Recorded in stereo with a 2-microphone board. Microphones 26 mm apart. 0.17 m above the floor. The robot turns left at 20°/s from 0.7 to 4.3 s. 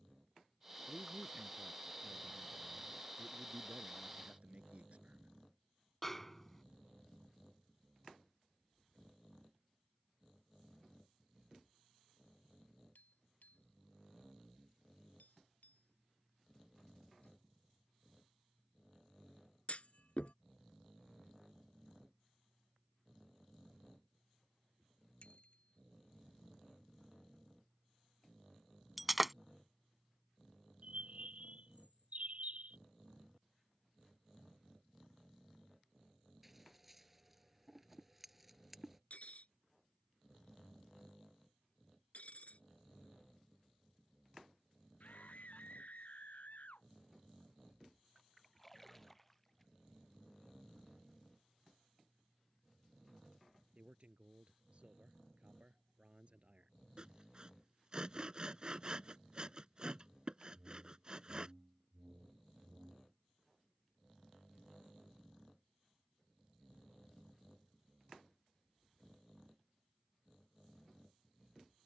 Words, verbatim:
Leave me some parts to play with. It would be better not to have to make the experiment. They worked in gold, silver, copper, bronze, and iron.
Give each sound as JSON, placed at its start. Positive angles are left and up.
{"t": 0.9, "sound": "a man speaking", "azimuth_deg": -45}
{"t": 6.0, "sound": "a snare drum", "side_deg": 10}
{"t": 12.9, "sound": "tapping", "side_deg": 85}
{"t": 19.7, "sound": "a clunk", "side_deg": 50}
{"t": 25.2, "sound": "a bicycle bell", "side_deg": 50}
{"t": 29.0, "sound": "breaking glass", "side_deg": -5}
{"t": 30.8, "sound": "a bird", "side_deg": -60}
{"t": 36.4, "sound": "scissors", "side_deg": -5}
{"t": 39.1, "sound": "cutlery clinking", "side_deg": 60}
{"t": 45.0, "sound": "a scream", "side_deg": 70}
{"t": 48.1, "sound": "a splash", "side_deg": 5}
{"t": 53.8, "sound": "a man speaking", "side_deg": -45}
{"t": 57.0, "sound": "sawing", "side_deg": -35}
{"t": 60.5, "sound": "a whoosh", "side_deg": -45}